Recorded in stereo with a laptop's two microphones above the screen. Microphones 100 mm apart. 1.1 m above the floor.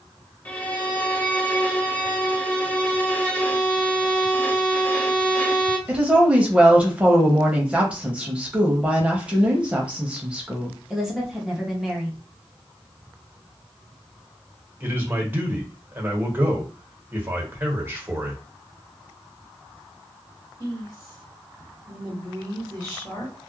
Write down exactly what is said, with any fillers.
It is always well to follow a morning's absence from school by an afternoon's absence from school. Elizabeth had never been married. It is my duty, and I will go, if I perish for it. Peace, when the breeze is sharp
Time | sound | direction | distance
0.5 | a violin | 15° left (ahead or behind) | 0.5 m
5.9 | a woman speaking | 10° right (ahead or behind) | 0.5 m
10.9 | a woman speaking | 5° right (ahead or behind) | 0.6 m
14.8 | a man speaking | 20° right (ahead or behind) | 1.1 m
20.6 | a woman speaking | 40° left (ahead or behind) | 1.2 m